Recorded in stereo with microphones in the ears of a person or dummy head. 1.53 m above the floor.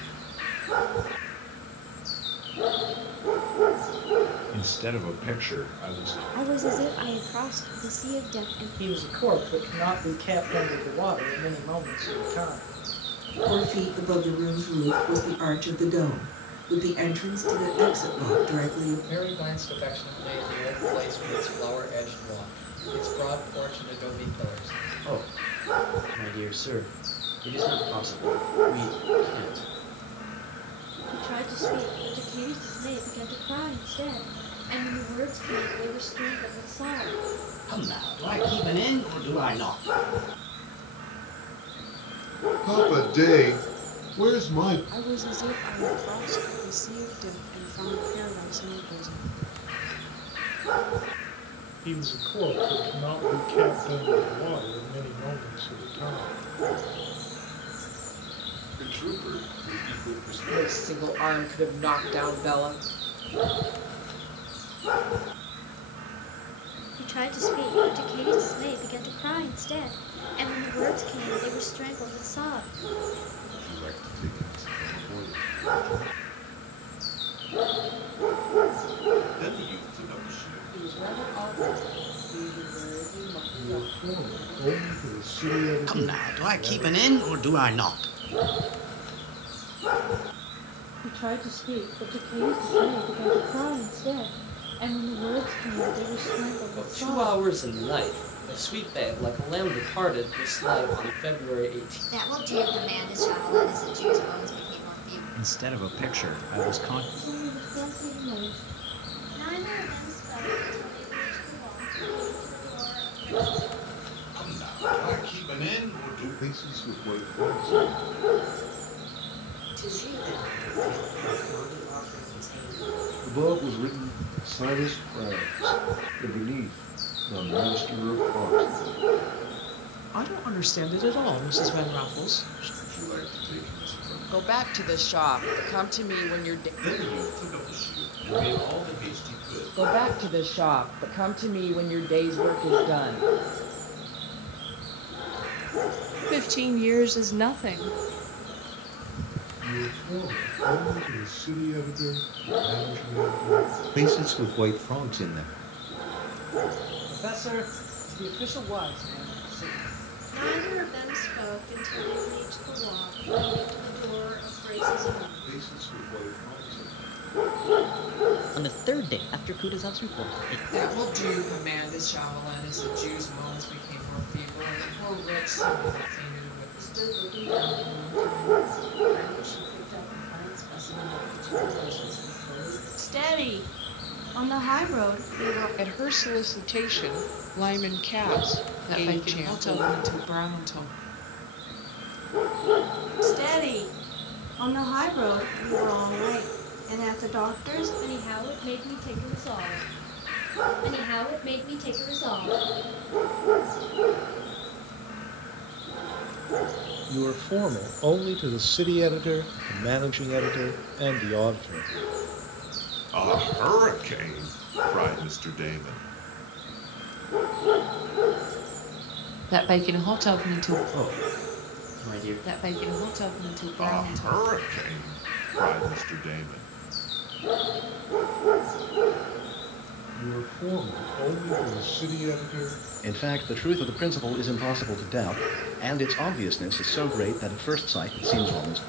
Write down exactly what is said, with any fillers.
Instead of a picture, I was... I was as if I had crossed the sea of death and... He was a corpse that cannot be kept under the water at many moments at a time. Four feet above the room's roof was the arch of the dome, with the entrance to the exit lock directly... Mary glanced affectionately at the old place with its flower-edged walk, its broad porch and adobe pillars. Oh, my dear sir, it is not possible. We can't. He tried to speak, but to Katie's dismay began to cry instead. And when the words came, they were scrambled with sobs. Come now, do I keep an inn or do I not? Papa Day, where's my... I was as if I had crossed the sea of death and found paradise in your bosom. He was a corpse that cannot be kept under the water at many moments at a time. The trooper, with equal precision... No single arm could have knocked down Bella. He tried to speak, but to Katie's dismay began to cry instead. And when the words came, they were strangled with sobs. Would you like to take Miss Plummerboy into your bedroom? Then the youth took up the shoe. He was rather odd looking, being invariably muffled up. You're formal, only to the city editor. Come now, do I keep an inn or do I not? He tried to speak, but to Katie's dismay began to cry instead. And when the words came, they were strangled with sobs. About two hours in the night, the sweet babe, like a lamb departed this life on February eighteenth. That will do, Commandus Javalinus. The Jew's bones became more feeble. Instead of a picture, I was con... It was only the fancied words. Neither of them spoke until they reached the walk leading to the door of Grace's home. Come now, do I keep an inn or do... Places with white flags on them. 'Tis you, then, good Count, brought the money offering his hand. Above was written, Silas Craggs, and beneath, the Master of Oxford. I don't understand it at all, Missus Van Raffles. Would you like to take him as a friend? Go back to the shop, but come to me when you're... Then the youth took up the shoe and made all the haste he could. Go back to the shop, but come to me when your day's work is done. Fifteen years is nothing. You're formal, only to the city editor, the managing editor. Places with white frogs in them. Professor is the official wise man of the city. Neither of them spoke until they reached the walk leading to the door of Grace's home. Places with white frogs in them. On the third day after Kutuzov's report, it... That will do, Commandus Javalinus. The Jew's moans became more feeble, and the poor wretch seemed to have fainted away. She stood looking down a long time. Finally, she picked up a fine specimen of each of the roses and slowly... Steady! On the high road, we were... At her solicitation, Lyman Cass, age ample... Steady! On the high road, we were all right. And at the doctor's... Anyhow, it made me take a resolve. Anyhow, it made me take a resolve. You are formal only to the city editor, the managing editor, and the auditor. A hurricane, cried Mister Damon. That bacon hot oven until... Oh, my dear. That bacon hot oven until brown. A hurricane, cried Mister Damon. You are formal only to the city editor. In fact, the truth of the principle is impossible to doubt, and its obviousness is so great that at first sight it seems almost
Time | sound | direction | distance
4.5 | a man speaking | 10° right (ahead or behind) | 0.8 m
6.3 | a woman speaking | 40° right (ahead or behind) | 0.8 m
8.8 | a man speaking | 50° right (ahead or behind) | 1.9 m
13.4 | a woman speaking | 65° right (ahead or behind) | 4 m
19.1 | a man speaking | 35° left (ahead or behind) | 3 m
25.1 | a man speaking | 20° right (ahead or behind) | 1.7 m
31.1 | a woman speaking | 45° right (ahead or behind) | 2.5 m
37.7 | a man speaking | 25° left (ahead or behind) | 3 m
42.7 | a man speaking | 55° left (ahead or behind) | 1.8 m
44.9 | a woman speaking | 65° right (ahead or behind) | 0.9 m
51.9 | a man speaking | 35° left (ahead or behind) | 1.6 m
58.8 | a man speaking | 65° right (ahead or behind) | 3.5 m
60.5 | a woman speaking | 55° right (ahead or behind) | 1.9 m
67.0 | a woman speaking | 45° left (ahead or behind) | 1.1 m
73.5 | a man speaking | 60° right (ahead or behind) | 4.5 m
79.4 | a man speaking | 45° right (ahead or behind) | 3.5 m
80.7 | a woman speaking | 25° left (ahead or behind) | 2.5 m
83.6 | a man speaking | 40° right (ahead or behind) | 1.4 m
85.9 | a man speaking | 85° right | 0.9 m
91.0 | a woman speaking | 20° right (ahead or behind) | 0.8 m
96.8 | a man speaking | 5° left (ahead or behind) | 1.9 m
102.1 | a woman speaking | 85° right | 2 m
105.3 | a man speaking | 50° right (ahead or behind) | 0.6 m
107.2 | a woman speaking | 55° right (ahead or behind) | 2.5 m
109.3 | a woman speaking | 55° right (ahead or behind) | 4.5 m
114.3 | a man speaking | 30° left (ahead or behind) | 4 m
116.4 | a man speaking | 70° left (ahead or behind) | 1.3 m
119.8 | a woman speaking | 60° right (ahead or behind) | 4.5 m
123.2 | a man speaking | 30° right (ahead or behind) | 1.8 m
130.1 | a woman speaking | 75° left (ahead or behind) | 1.1 m
132.8 | a man speaking | 60° right (ahead or behind) | 3 m
134.3 | a woman speaking | 80° left | 0.6 m
136.8 | a man speaking | 55° right (ahead or behind) | 4.5 m
139.8 | a woman speaking | 45° right (ahead or behind) | 0.7 m
146.3 | a woman speaking | 45° right (ahead or behind) | 0.7 m
149.6 | a man speaking | 65° right (ahead or behind) | 4 m
153.9 | a man speaking | 35° right (ahead or behind) | 1.0 m
157.1 | a man speaking | 15° right (ahead or behind) | 2.5 m
160.3 | a woman speaking | 75° right (ahead or behind) | 2.5 m
165.5 | a man speaking | 35° left (ahead or behind) | 3.5 m
168.6 | a man speaking | 20° left (ahead or behind) | 0.5 m
170.7 | a woman speaking | 55° left (ahead or behind) | 2.5 m
176.8 | a woman speaking | 50° right (ahead or behind) | 4 m
183.0 | a woman speaking | 70° right (ahead or behind) | 1.4 m
185.8 | a woman speaking | 45° left (ahead or behind) | 0.8 m
188.9 | a woman speaking | 80° left | 1.0 m
193.2 | a woman speaking | 80° right | 2 m
198.0 | a woman speaking | 30° left (ahead or behind) | 1.1 m
200.8 | a woman speaking | 30° left (ahead or behind) | 2 m
207.1 | a man speaking | 30° right (ahead or behind) | 0.6 m
213.1 | a man speaking | 45° right (ahead or behind) | 1.1 m
219.5 | a woman speaking | 70° right (ahead or behind) | 1.0 m
220.9 | a man speaking | 60° right (ahead or behind) | 1.2 m
222.4 | a woman speaking | 50° left (ahead or behind) | 1.3 m
223.8 | a man speaking | 35° right (ahead or behind) | 0.9 m
230.2 | a man speaking | 15° left (ahead or behind) | 2.0 m
233.0 | a man speaking | 5° left (ahead or behind) | 0.9 m